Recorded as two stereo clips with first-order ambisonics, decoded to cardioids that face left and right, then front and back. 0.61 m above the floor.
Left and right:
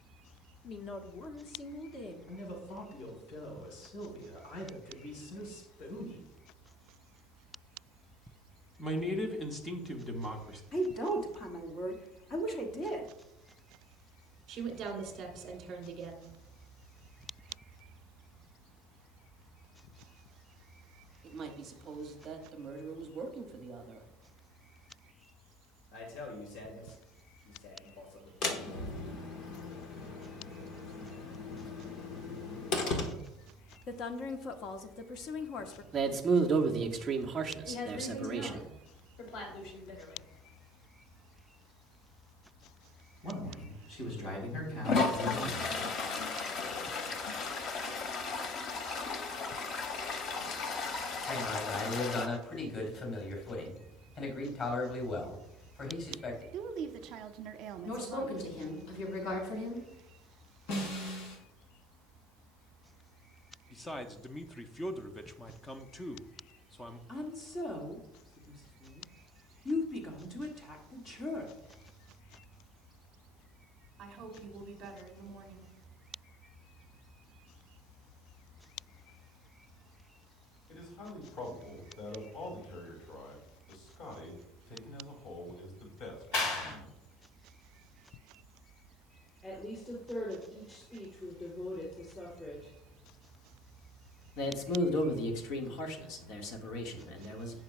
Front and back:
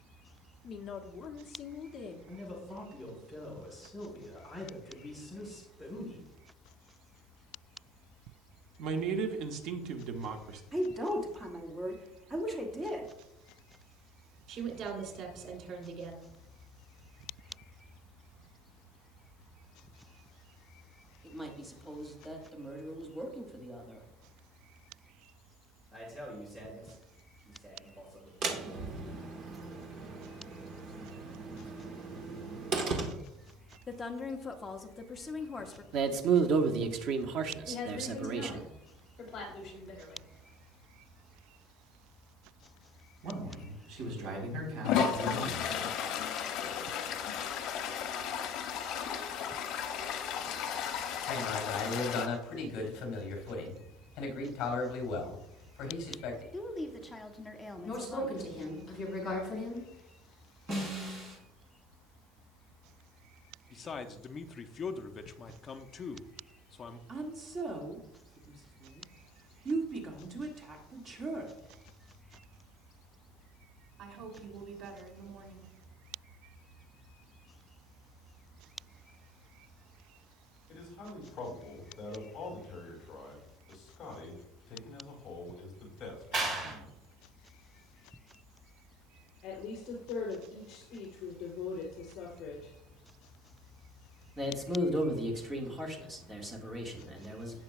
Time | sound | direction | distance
0.6 | a woman speaking | 55° left | 1.1 m
2.3 | a man speaking | 100° left | 3.5 m
8.8 | a man speaking | 165° left | 1.2 m
10.7 | a woman speaking | 120° left | 1.2 m
14.5 | a woman speaking | 140° right | 2.5 m
21.2 | a woman speaking | 100° right | 1.1 m
25.9 | a man speaking | 95° left | 2 m
28.4 | a door slam | 125° left | 1.3 m
33.9 | a woman speaking | 70° left | 0.8 m
35.9 | a man speaking | 160° right | 0.9 m
37.7 | a woman speaking | 60° left | 3.5 m
43.2 | a man speaking | 150° left | 3.5 m
44.9 | a toilet flushing | 40° left | 0.8 m
51.3 | a man speaking | 40° left | 4 m
56.5 | a woman speaking | 80° right | 0.8 m
57.9 | a woman speaking | 85° left | 4.5 m
60.7 | a snare drum | 110° left | 3.5 m
63.7 | a man speaking | 25° left | 0.5 m
67.1 | a woman speaking | 140° left | 1.3 m
74.0 | a woman speaking | 140° right | 2 m
80.7 | a man speaking | 60° left | 4 m
86.3 | a clap | 115° left | 1.9 m
89.4 | a woman speaking | 15° left | 2.5 m
94.4 | a man speaking | 100° left | 1.4 m